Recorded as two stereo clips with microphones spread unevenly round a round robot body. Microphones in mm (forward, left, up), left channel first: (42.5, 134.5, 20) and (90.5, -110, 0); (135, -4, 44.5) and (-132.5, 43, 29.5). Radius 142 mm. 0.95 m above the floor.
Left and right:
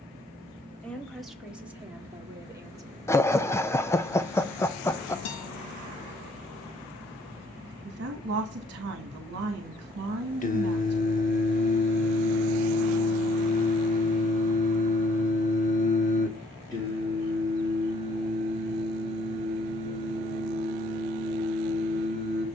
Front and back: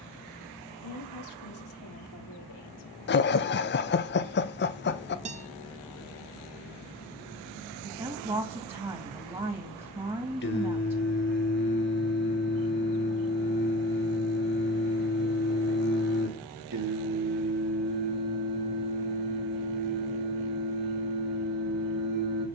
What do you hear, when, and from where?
0.8 s a woman speaking: 15° left, 1.7 m; by 3.0 s 5° right, 2.5 m
3.1 s laughter: 20° left, 0.5 m
5.2 s a guitar: 105° left, 1.1 m
7.8 s a woman speaking: 120° right, 1.8 m
10.4 s singing: 40° left, 1.3 m
16.7 s singing: straight behind, 8 m